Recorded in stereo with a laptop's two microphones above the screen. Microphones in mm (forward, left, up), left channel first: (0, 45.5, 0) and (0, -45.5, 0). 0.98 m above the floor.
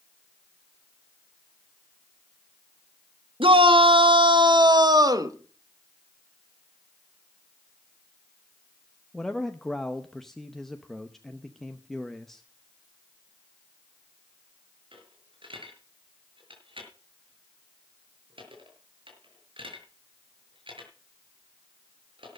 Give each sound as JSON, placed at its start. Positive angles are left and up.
{"t": 3.4, "sound": "a shout", "side_deg": -75, "distance_m": 1.5}
{"t": 9.1, "sound": "a man speaking", "side_deg": 5, "distance_m": 0.7}
{"t": 14.9, "sound": "a dropped coin", "side_deg": -70, "distance_m": 6.5}